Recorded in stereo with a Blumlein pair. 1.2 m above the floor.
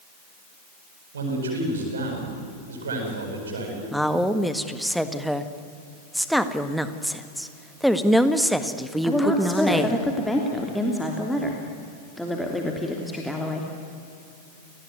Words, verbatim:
When the tree was down, his grandfather tried. My old mistress said to her, "Stop your nonsense. There is no necessity for you putting on a..." But I put the banknote inside the letter, deliberately repeated Mister Galloway.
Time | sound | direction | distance
1.1 | a man speaking | 65° right | 8.5 m
3.9 | a woman speaking | straight ahead | 1.7 m
9.0 | a woman speaking | straight ahead | 3 m